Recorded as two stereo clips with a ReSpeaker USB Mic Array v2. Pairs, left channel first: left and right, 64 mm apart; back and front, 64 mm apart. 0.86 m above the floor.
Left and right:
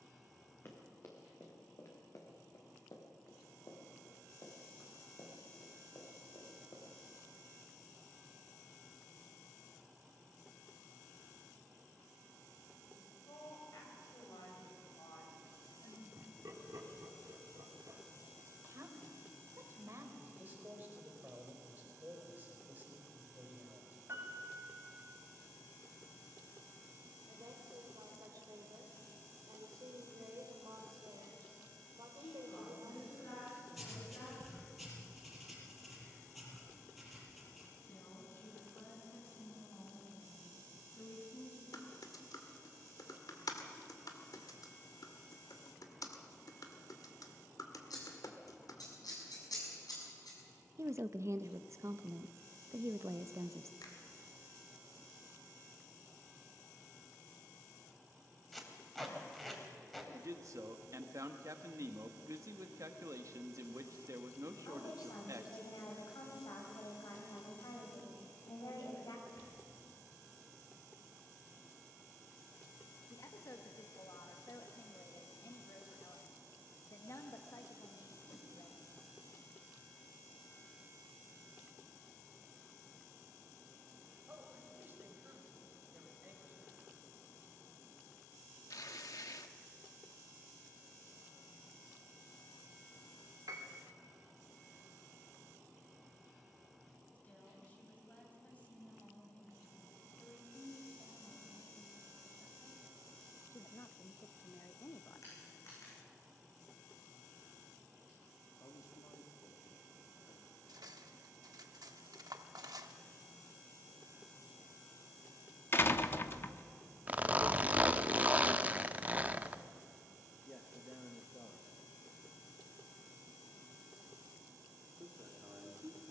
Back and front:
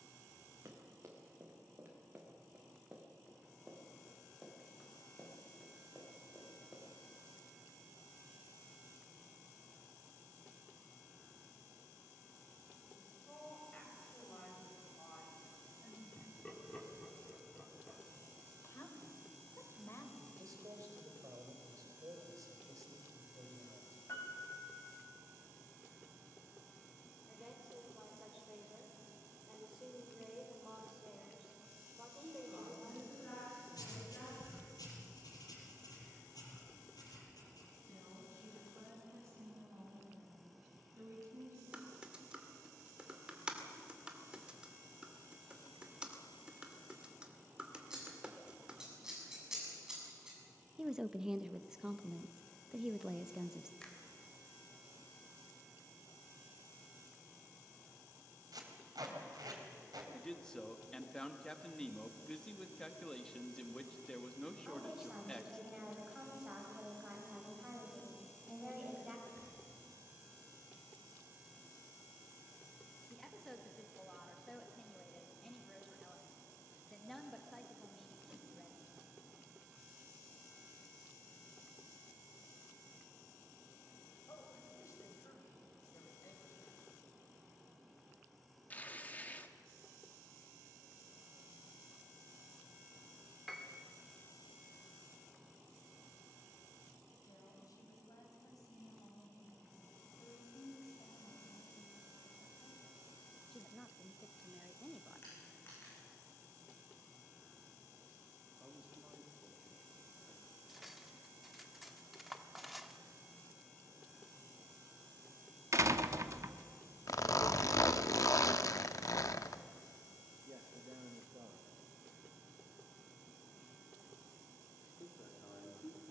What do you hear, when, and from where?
0.7 s running footsteps: 45° left, 5 m; by 7.1 s 110° left, 7 m
12.9 s a woman speaking: 105° left, 5 m
16.2 s laughter: 110° right, 3 m
18.4 s a woman speaking: 130° right, 3 m
20.2 s a man speaking: 30° right, 4 m
24.1 s a piano: 135° right, 3 m
27.3 s a woman speaking: 80° right, 2.5 m
32.1 s a woman speaking: 110° left, 9.5 m
33.8 s writing: straight behind, 5.5 m
37.8 s a woman speaking: 45° left, 9 m
41.7 s typing on a keyboard: 75° left, 2 m
47.9 s scissors: 80° left, 7 m
50.8 s a woman speaking: 75° right, 0.6 m
53.8 s a finger snap: 100° left, 3 m
58.5 s tape being pulled: 5° left, 3.5 m
60.1 s a man speaking: 105° right, 1.5 m
64.7 s a woman speaking: 80° left, 5 m
69.3 s tearing paper: 120° left, 8 m
73.1 s a woman speaking: 95° left, 1.3 m
78.3 s a whoosh: 75° left, 2.5 m
84.3 s a man speaking: 145° right, 4 m
88.7 s tearing paper: 115° left, 1.1 m
93.5 s a piano: 95° right, 2 m
97.2 s a woman speaking: 155° left, 4.5 m
103.5 s a woman speaking: 100° left, 0.6 m
105.2 s crushing: 125° left, 9.5 m
108.6 s a man speaking: 75° left, 2 m
110.7 s cutlery clinking: 90° right, 0.9 m
115.7 s a door slam: 40° left, 0.7 m
117.1 s a zipper: 155° right, 0.6 m
120.5 s a man speaking: 15° left, 1.2 m
125.0 s a man speaking: 140° right, 1.9 m